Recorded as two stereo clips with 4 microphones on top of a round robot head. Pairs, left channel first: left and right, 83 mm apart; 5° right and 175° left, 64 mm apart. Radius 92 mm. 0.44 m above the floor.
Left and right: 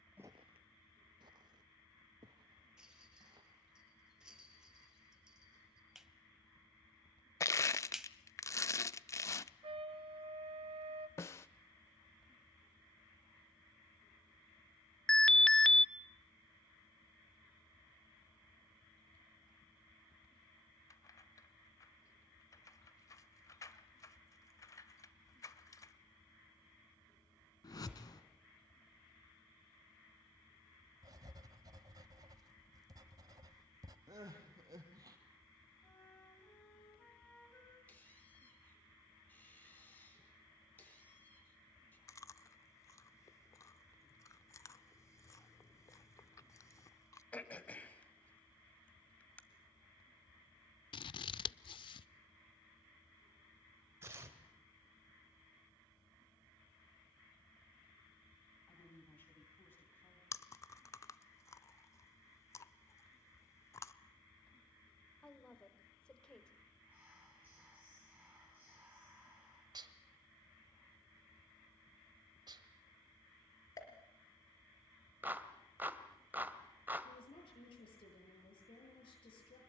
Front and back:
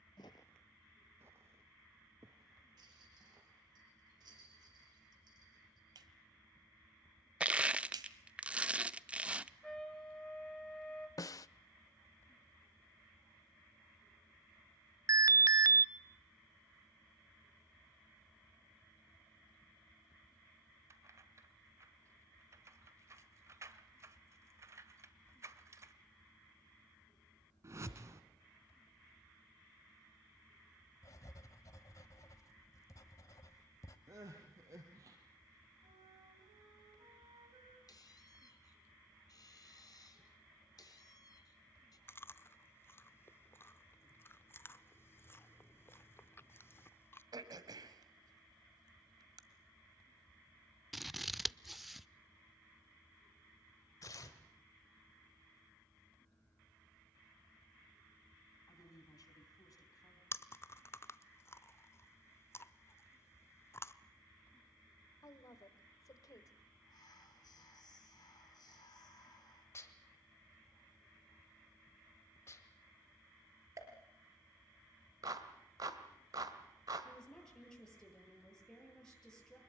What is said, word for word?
I love it, said Kate. He was much interested in and was very much distracted.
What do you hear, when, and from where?
0.2 s footsteps: 15° right, 0.5 m; by 3.6 s 130° right, 4 m
2.8 s a rattle: 170° right, 5.5 m
6.0 s a clap: 175° right, 1.9 m
7.4 s crushing: 115° left, 0.7 m
9.6 s a trumpet: 85° right, 1.0 m
11.2 s a snare drum: 30° left, 0.5 m
15.1 s an alarm: 170° left, 0.7 m
20.9 s keys jangling: 135° left, 1.7 m
27.6 s a whoosh: 130° left, 1.9 m
31.0 s writing: 45° right, 1.3 m
34.1 s crying: 135° right, 3 m
35.8 s a flute: 165° left, 4 m
37.9 s a squeak: 20° left, 4 m
42.1 s chewing: 45° left, 0.7 m
47.3 s throat clearing: 165° left, 1.6 m
50.9 s scissors: 90° left, 0.5 m
54.0 s tearing paper: 35° right, 2.5 m
58.7 s a woman speaking: 25° left, 5.5 m
60.3 s chewing: 40° left, 0.9 m
65.2 s a woman speaking: 15° left, 2 m
66.9 s whispering: 15° right, 5 m
69.7 s dishes clattering: 55° right, 1.5 m
73.8 s a pop: 140° left, 4.5 m
75.2 s a clap: 155° right, 2 m
77.0 s a woman speaking: 80° left, 9.5 m